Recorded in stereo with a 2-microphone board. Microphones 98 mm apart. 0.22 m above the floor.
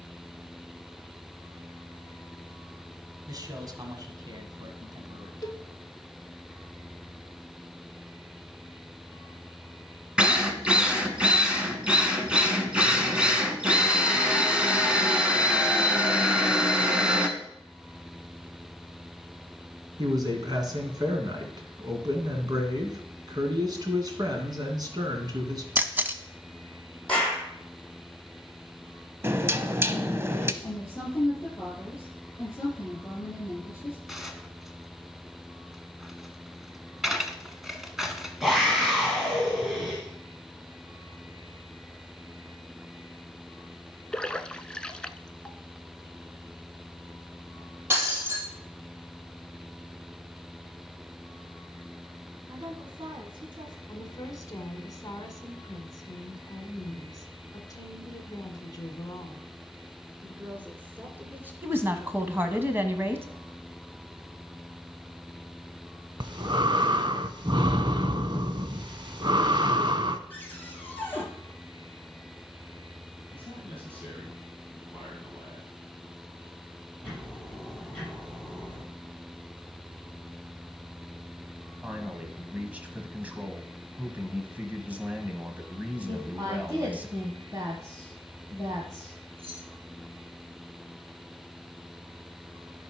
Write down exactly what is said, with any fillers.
This shows how much he cared for a contemporary. He was a passing fair knight, open and brave, courteous to his friends and stern to his... And if something of the fathers, and something of Roman and English history. On the first day, the Saracen prince named Hermes obtained the advantage over all. The girls accepted that she was not cold-hearted at any rate. It's not necessary, inquired the lad. Finally, he reached for the control, hoping he'd figured his landing orbit reasonably well. I did think that's... that's...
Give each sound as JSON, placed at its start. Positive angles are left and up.
{"t": 3.3, "sound": "a man speaking", "side_deg": -40, "distance_m": 1.4}
{"t": 5.4, "sound": "a cowbell", "side_deg": 40, "distance_m": 1.1}
{"t": 10.2, "sound": "a drill", "side_deg": -10, "distance_m": 1.3}
{"t": 20.0, "sound": "a man speaking", "side_deg": -45, "distance_m": 2.0}
{"t": 25.8, "sound": "a camera shutter", "side_deg": -20, "distance_m": 0.8}
{"t": 27.1, "sound": "a clap", "side_deg": 10, "distance_m": 6.0}
{"t": 29.2, "sound": "knocking", "side_deg": -25, "distance_m": 0.7}
{"t": 30.6, "sound": "a woman speaking", "side_deg": 30, "distance_m": 7.5}
{"t": 34.1, "sound": "dishes clattering", "side_deg": -5, "distance_m": 1.2}
{"t": 38.4, "sound": "a scream", "side_deg": -5, "distance_m": 1.9}
{"t": 44.1, "sound": "a splash", "side_deg": 10, "distance_m": 0.5}
{"t": 47.9, "sound": "breaking glass", "side_deg": -25, "distance_m": 4.0}
{"t": 52.5, "sound": "a woman speaking", "side_deg": -55, "distance_m": 1.7}
{"t": 53.9, "sound": "a woman speaking", "side_deg": 35, "distance_m": 1.7}
{"t": 60.2, "sound": "a woman speaking", "side_deg": -20, "distance_m": 2.5}
{"t": 61.6, "sound": "a woman speaking", "side_deg": -25, "distance_m": 1.2}
{"t": 66.2, "sound": "breathing", "side_deg": -55, "distance_m": 0.6}
{"t": 70.3, "sound": "a cupboard door", "side_deg": 20, "distance_m": 2.5}
{"t": 73.3, "sound": "a man speaking", "side_deg": -20, "distance_m": 4.5}
{"t": 77.0, "sound": "ticking", "side_deg": 10, "distance_m": 7.0}
{"t": 81.8, "sound": "a man speaking", "side_deg": -15, "distance_m": 1.3}
{"t": 86.1, "sound": "a woman speaking", "side_deg": -35, "distance_m": 1.7}
{"t": 89.4, "sound": "keys jangling", "side_deg": -65, "distance_m": 2.5}